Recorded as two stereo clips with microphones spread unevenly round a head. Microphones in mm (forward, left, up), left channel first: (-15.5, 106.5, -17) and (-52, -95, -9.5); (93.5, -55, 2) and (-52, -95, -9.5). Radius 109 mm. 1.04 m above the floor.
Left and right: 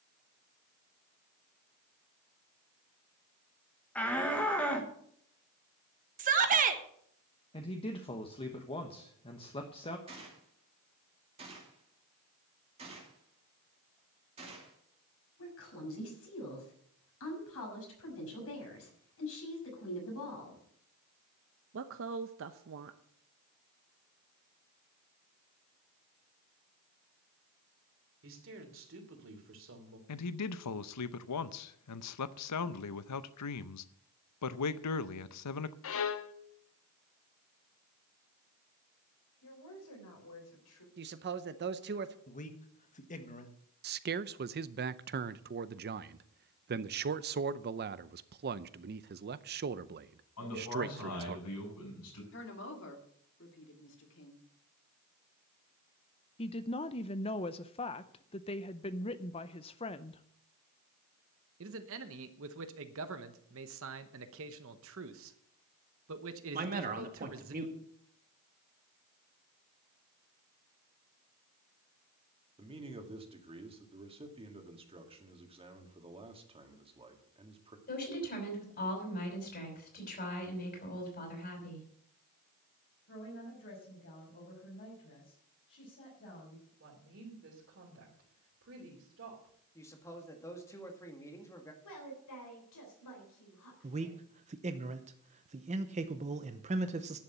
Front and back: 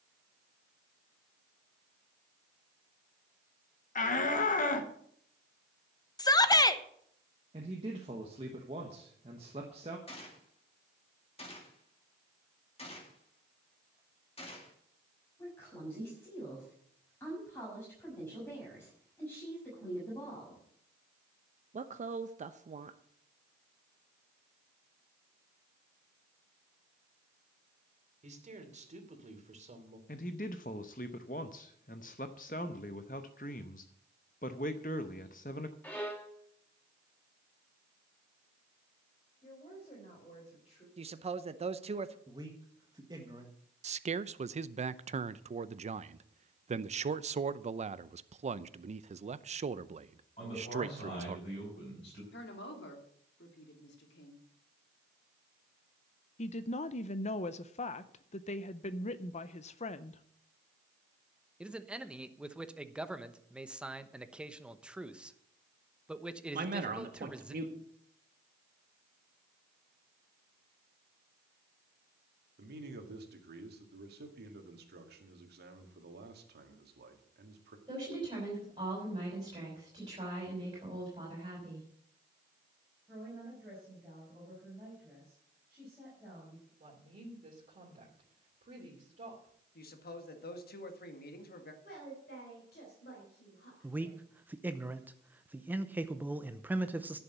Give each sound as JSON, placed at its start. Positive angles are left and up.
{"t": 4.0, "sound": "a shout", "azimuth_deg": 0, "distance_m": 1.2}
{"t": 6.2, "sound": "a shout", "azimuth_deg": -50, "distance_m": 1.2}
{"t": 7.5, "sound": "a man speaking", "azimuth_deg": 140, "distance_m": 1.2}
{"t": 10.1, "sound": "a gunshot", "azimuth_deg": -35, "distance_m": 3.0}
{"t": 15.4, "sound": "a woman speaking", "azimuth_deg": 95, "distance_m": 5.5}
{"t": 21.7, "sound": "a woman speaking", "azimuth_deg": -125, "distance_m": 0.7}
{"t": 28.2, "sound": "a man speaking", "azimuth_deg": -125, "distance_m": 3.0}
{"t": 30.1, "sound": "a man speaking", "azimuth_deg": 75, "distance_m": 0.6}
{"t": 35.8, "sound": "a violin", "azimuth_deg": 95, "distance_m": 0.9}
{"t": 39.4, "sound": "a woman speaking", "azimuth_deg": 80, "distance_m": 5.5}
{"t": 41.0, "sound": "a man speaking", "azimuth_deg": -130, "distance_m": 0.8}
{"t": 42.3, "sound": "a man speaking", "azimuth_deg": 130, "distance_m": 1.5}
{"t": 43.8, "sound": "a man speaking", "azimuth_deg": -135, "distance_m": 0.6}
{"t": 50.4, "sound": "a man speaking", "azimuth_deg": 80, "distance_m": 7.0}
{"t": 52.3, "sound": "a woman speaking", "azimuth_deg": 40, "distance_m": 2.0}
{"t": 56.4, "sound": "a woman speaking", "azimuth_deg": 35, "distance_m": 0.6}
{"t": 61.6, "sound": "a man speaking", "azimuth_deg": -85, "distance_m": 1.1}
{"t": 66.5, "sound": "a man speaking", "azimuth_deg": -150, "distance_m": 1.6}
{"t": 72.6, "sound": "a man speaking", "azimuth_deg": -165, "distance_m": 1.9}
{"t": 77.9, "sound": "a woman speaking", "azimuth_deg": 125, "distance_m": 5.5}
{"t": 83.1, "sound": "a woman speaking", "azimuth_deg": 110, "distance_m": 4.5}
{"t": 86.8, "sound": "a woman speaking", "azimuth_deg": -125, "distance_m": 3.5}
{"t": 89.8, "sound": "a man speaking", "azimuth_deg": 5, "distance_m": 1.8}
{"t": 91.8, "sound": "a woman speaking", "azimuth_deg": 65, "distance_m": 4.0}
{"t": 93.8, "sound": "a man speaking", "azimuth_deg": -105, "distance_m": 0.8}